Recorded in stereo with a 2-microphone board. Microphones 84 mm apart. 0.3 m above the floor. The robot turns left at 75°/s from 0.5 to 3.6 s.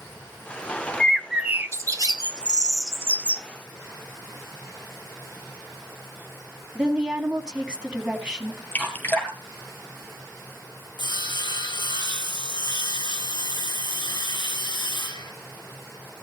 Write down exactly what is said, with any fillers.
Then the animal takes the direction.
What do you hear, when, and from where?
1.0 s a bird: 10° left, 0.6 m; by 3.4 s 170° right, 0.6 m
6.8 s a woman speaking: 10° right (ahead or behind), 2.5 m
8.7 s dripping: 25° left (ahead or behind), 3.5 m
11.0 s sawing: 65° left (ahead or behind), 3.5 m